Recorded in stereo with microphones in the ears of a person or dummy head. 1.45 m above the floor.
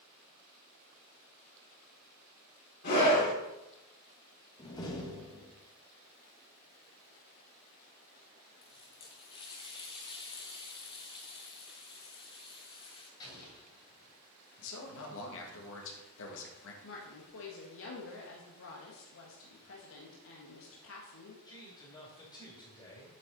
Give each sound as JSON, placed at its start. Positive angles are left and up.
{"t": 2.8, "sound": "a scream", "side_deg": 50, "distance_m": 4.5}
{"t": 4.6, "sound": "a door slam", "side_deg": 25, "distance_m": 1.4}
{"t": 8.6, "sound": "a running tap", "side_deg": 25, "distance_m": 1.2}
{"t": 13.2, "sound": "an explosion", "side_deg": 20, "distance_m": 2.0}
{"t": 14.6, "sound": "a man speaking", "side_deg": 70, "distance_m": 2.0}
{"t": 16.8, "sound": "a woman speaking", "side_deg": 70, "distance_m": 1.6}
{"t": 21.4, "sound": "a man speaking", "side_deg": 25, "distance_m": 2.5}